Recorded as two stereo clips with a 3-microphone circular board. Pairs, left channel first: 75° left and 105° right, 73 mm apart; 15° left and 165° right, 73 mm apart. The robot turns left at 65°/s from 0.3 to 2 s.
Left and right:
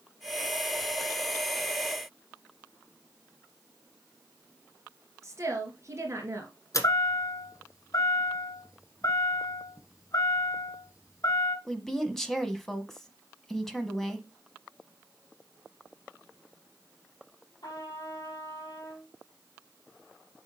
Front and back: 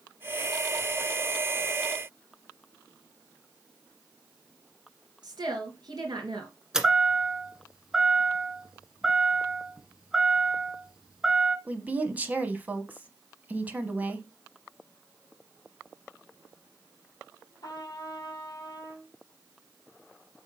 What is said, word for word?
Still, he did not know. We bean't charity, folks. And he turned away.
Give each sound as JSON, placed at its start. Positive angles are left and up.
{"t": 5.2, "sound": "a woman speaking", "azimuth_deg": -155, "distance_m": 3.0}
{"t": 6.7, "sound": "a chime", "azimuth_deg": 115, "distance_m": 1.2}
{"t": 11.7, "sound": "a woman speaking", "azimuth_deg": 155, "distance_m": 1.1}
{"t": 17.6, "sound": "a trumpet", "azimuth_deg": 55, "distance_m": 4.5}